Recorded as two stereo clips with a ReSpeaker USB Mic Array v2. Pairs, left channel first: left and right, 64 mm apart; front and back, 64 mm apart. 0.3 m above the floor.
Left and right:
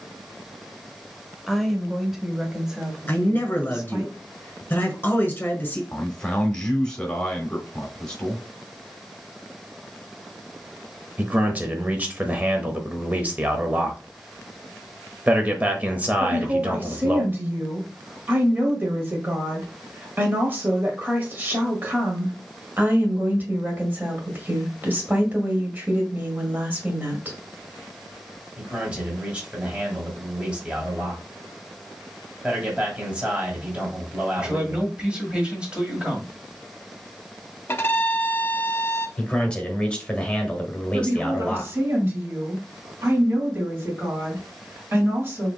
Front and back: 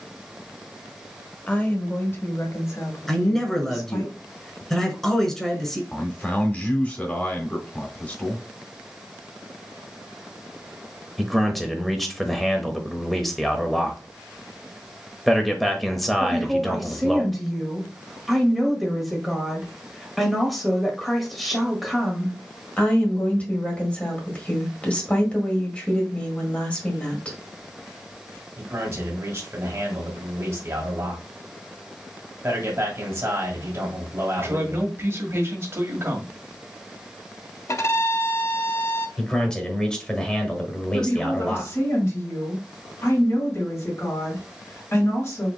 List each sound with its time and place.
1.5 s a woman speaking: 5° left, 0.9 m; by 4.1 s 15° right, 1.8 m
3.1 s a man speaking: 75° left, 1.5 m
5.9 s a man speaking: 25° left, 1.2 m
11.2 s a man speaking: 80° right, 0.9 m
16.2 s a woman speaking: 90° right, 1.3 m
22.8 s a woman speaking: 50° right, 1.6 m
28.6 s a man speaking: 155° right, 2.0 m
34.4 s a man speaking: 160° right, 1.5 m
37.7 s a violin: 35° left, 0.6 m
39.2 s a man speaking: 50° left, 1.3 m
40.9 s a woman speaking: 40° right, 3 m